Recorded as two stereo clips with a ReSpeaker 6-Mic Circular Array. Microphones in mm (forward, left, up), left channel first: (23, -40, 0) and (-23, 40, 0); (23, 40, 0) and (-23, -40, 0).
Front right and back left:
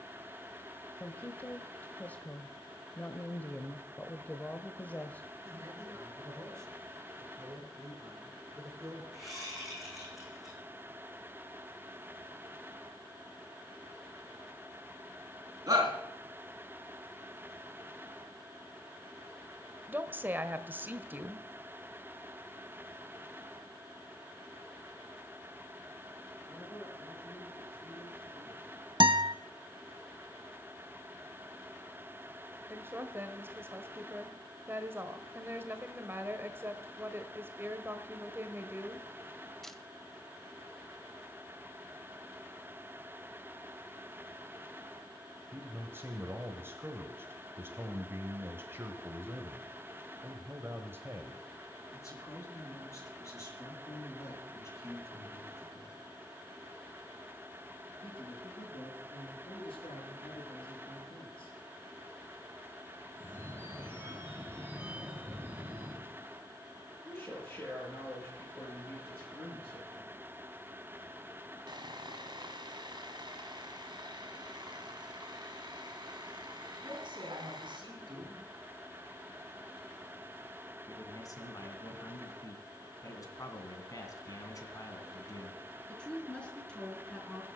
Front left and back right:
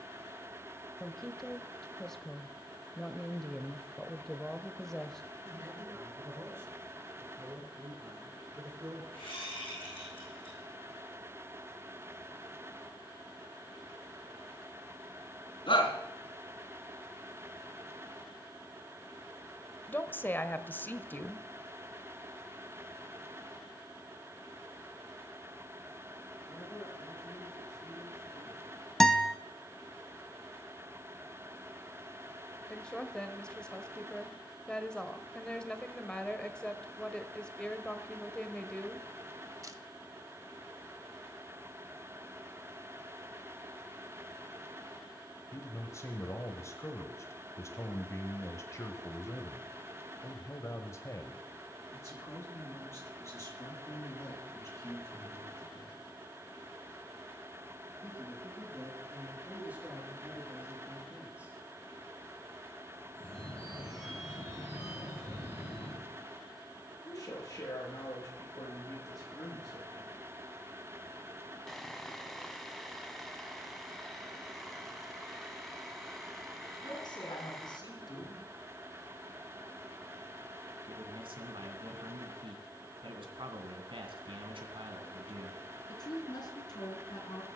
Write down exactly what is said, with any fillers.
From keto to crispro, not named deity, but would give all he possessed to Metatron for the horse, told Levi with approval. Ah! Don't say I have deceived you. In short then, Mistress Housekeeper, that is all, and there is nothing the matter except what it is feared Don Quixote may do. He did not seem at all discouraged, his tone being as cheerful as ever, and he held out his hand. What surprised me most was the sparkling light which came from above the god. He took it from the book and told the scribe to advertise it for a chance. We shall share our knowledge before you leave this room, Sir Patrick. Don't say I have deceived you. It would miss him by a good hundred feet, but it was probably the best the amateur pilot could do. The truth must be told, Papa.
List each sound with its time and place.
1.0 s a woman speaking: 20° right, 1.0 m
5.5 s a man speaking: straight behind, 4 m
9.1 s a whoosh: 30° left, 9.5 m
15.7 s a shout: 70° left, 3.5 m
19.9 s a woman speaking: 90° left, 1.0 m
26.4 s a man speaking: 5° left, 7.5 m
29.0 s a guitar: 145° left, 0.9 m
32.7 s a woman speaking: 125° left, 1.4 m
39.6 s a camera shutter: 145° right, 0.9 m
45.5 s a man speaking: 80° left, 1.4 m
51.9 s a man speaking: straight ahead, 7 m
58.0 s a man speaking: 45° right, 4.5 m
63.1 s a phone ringing: 55° left, 7 m
67.0 s a man speaking: 10° left, 9 m
71.7 s sawing: 145° left, 1.7 m
76.8 s a woman speaking: 85° left, 3 m
80.9 s a man speaking: 105° right, 3 m
85.9 s a woman speaking: 20° left, 4 m